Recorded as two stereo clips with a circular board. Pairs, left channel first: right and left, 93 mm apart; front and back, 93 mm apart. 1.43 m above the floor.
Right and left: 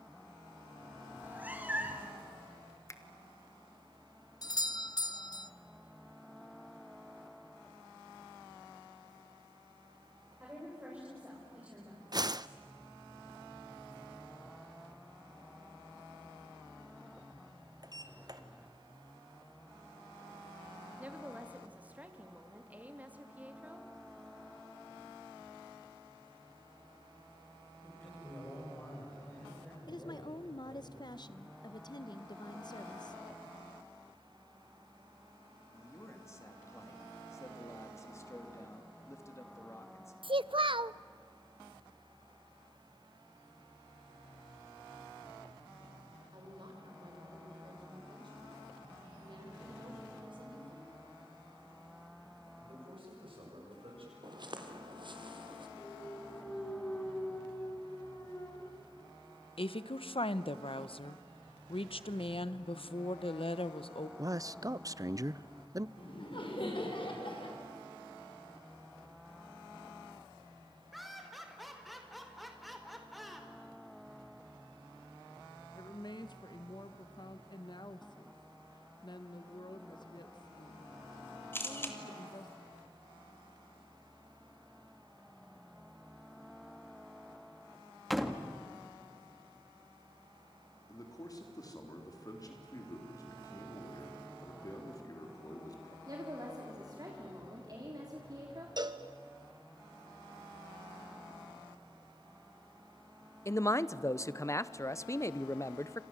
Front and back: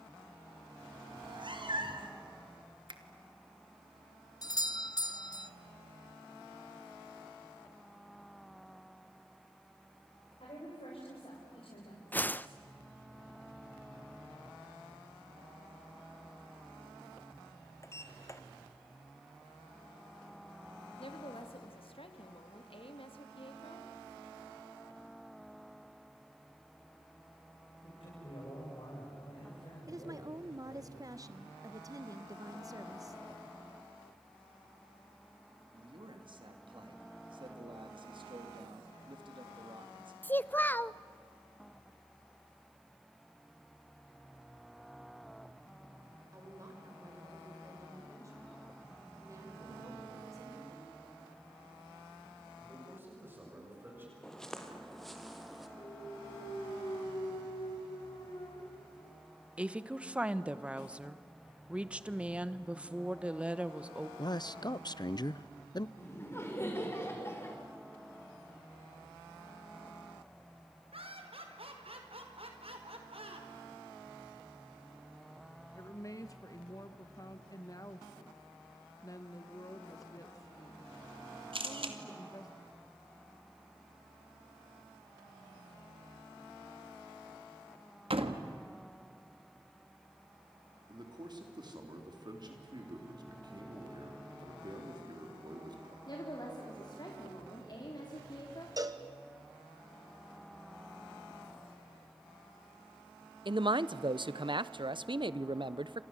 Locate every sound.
1.2 s a cat meowing: 160° left, 2.5 m
2.9 s a finger snap: 145° right, 1.9 m
4.4 s a doorbell: 45° right, 0.8 m
10.4 s a woman speaking: 15° left, 5.5 m
12.1 s a whoosh: 65° left, 0.6 m
17.8 s a sliding door: 55° left, 1.4 m
21.0 s a woman speaking: 15° left, 2.5 m
27.8 s a man speaking: 30° right, 7.5 m
29.9 s a woman speaking: 130° right, 1.0 m
35.7 s a man speaking: 150° right, 2.5 m
40.2 s a child speaking: 70° left, 0.6 m
46.3 s a woman speaking: 125° left, 7 m
52.6 s a man speaking: 110° left, 7.5 m
54.2 s footsteps: 80° left, 2 m; by 55.7 s 90° left, 3 m
55.8 s a clunk: 35° right, 4 m
59.6 s a woman speaking: 105° right, 1.0 m
64.2 s a man speaking: 40° left, 0.5 m
66.0 s laughter: 65° right, 5.5 m
70.9 s laughter: straight behind, 4.5 m
75.8 s a woman speaking: 50° right, 1.3 m
81.5 s a camera shutter: 155° right, 2.5 m
88.1 s a door slam: straight behind, 1.7 m
90.9 s a man speaking: 140° right, 3.5 m
96.1 s a woman speaking: 40° left, 3.5 m
98.8 s a cowbell: 130° left, 1.3 m
103.5 s a man speaking: 150° right, 0.7 m